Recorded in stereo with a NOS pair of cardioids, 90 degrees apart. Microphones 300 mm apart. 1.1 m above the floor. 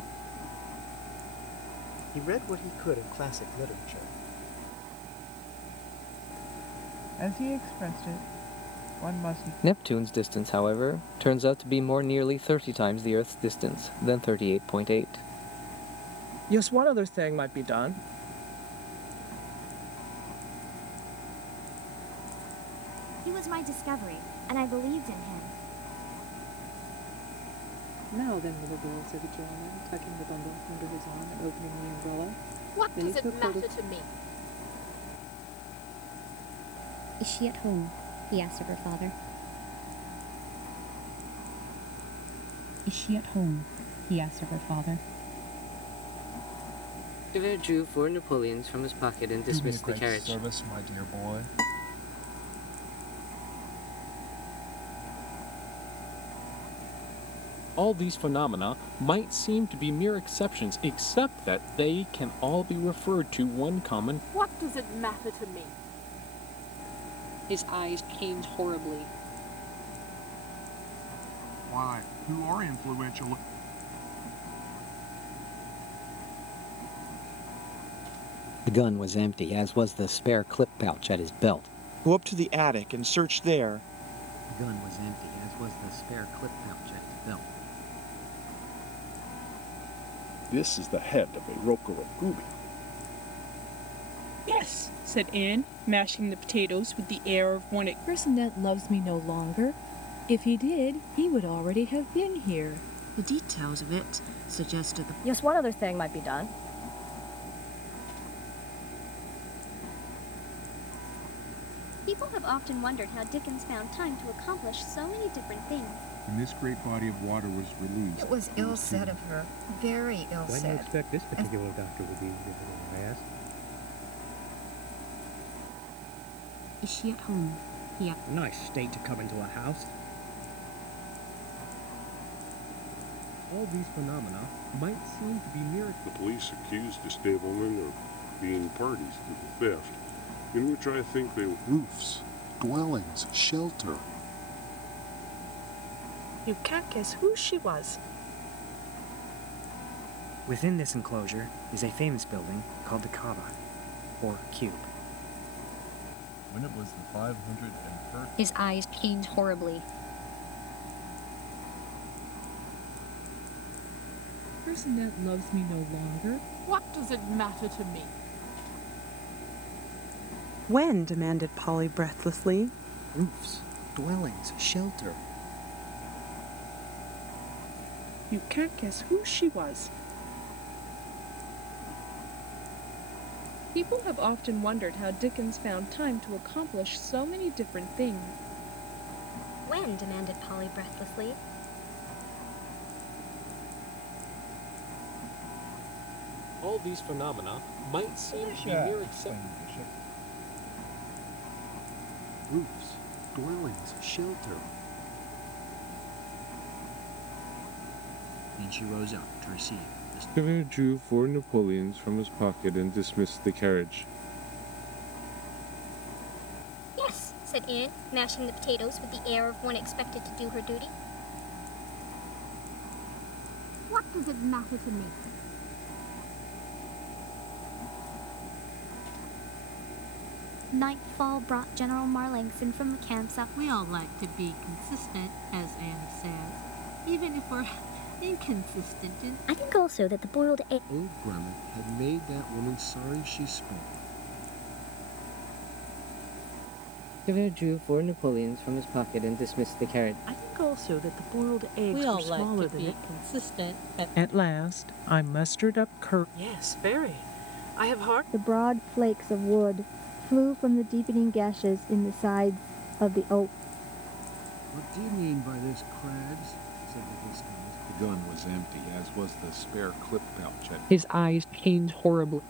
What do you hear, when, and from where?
2.1 s a man speaking: 65° left; by 4.2 s 75° left
7.2 s a woman speaking: 5° left
9.6 s a man speaking: 20° left
16.5 s a woman speaking: 35° right
23.2 s a woman speaking: 70° right
28.1 s a woman speaking: 35° right
32.8 s a woman speaking: 55° left
37.2 s a woman speaking: 65° right
42.9 s a woman speaking: 25° right
47.3 s a man speaking: 50° left
49.5 s a man speaking: 15° right
51.6 s a guitar: 10° left
57.8 s a man speaking: 20° left
64.3 s a woman speaking: 5° left
67.5 s a woman speaking: 20° right
71.7 s a man speaking: 70° right
78.7 s a man speaking: 20° left
82.0 s a man speaking: 20° right
84.5 s a man speaking: 65° right
90.5 s a man speaking: 25° left
94.5 s a woman speaking: 30° right
98.1 s a woman speaking: 25° left
103.2 s a woman speaking: 40° right
105.2 s a woman speaking: 5° left
112.1 s a woman speaking: 55° left
116.3 s a man speaking: 40° right
118.2 s a woman speaking: 60° right
120.5 s a man speaking: 70° right
126.8 s a woman speaking: 55° right
128.3 s a man speaking: 70° right
133.5 s a man speaking: 65° right
136.0 s a man speaking: 45° left
141.7 s a man speaking: 15° right
146.5 s a woman speaking: 55° right
150.5 s a man speaking: 50° right
156.5 s a man speaking: 70° left
158.4 s a woman speaking: 60° left
164.7 s a woman speaking: 60° right
166.7 s a woman speaking: 65° right
170.7 s a woman speaking: 10° right
173.1 s a man speaking: 35° right
178.3 s a woman speaking: 35° right
183.8 s a woman speaking: 30° right
189.7 s a woman speaking: 50° left
196.6 s a man speaking: 20° right
198.3 s a man speaking: 25° right
202.5 s a man speaking: 65° right
208.6 s a man speaking: 55° right
210.4 s a man speaking: 35° right
217.0 s a woman speaking: 45° left
223.9 s a woman speaking: 70° right
230.7 s a woman speaking: 70° right
233.6 s a woman speaking: 60° right
239.5 s a woman speaking: 40° left
240.9 s a man speaking: 60° right
247.3 s a man speaking: 30° right
250.3 s a woman speaking: 55° right
251.9 s a woman speaking: 20° right
254.2 s a woman speaking: 35° left
256.4 s a woman speaking: 50° right
258.3 s a woman speaking: 5° right
264.7 s a man speaking: 55° right
267.9 s a man speaking: 60° right
270.9 s a woman speaking: 5° right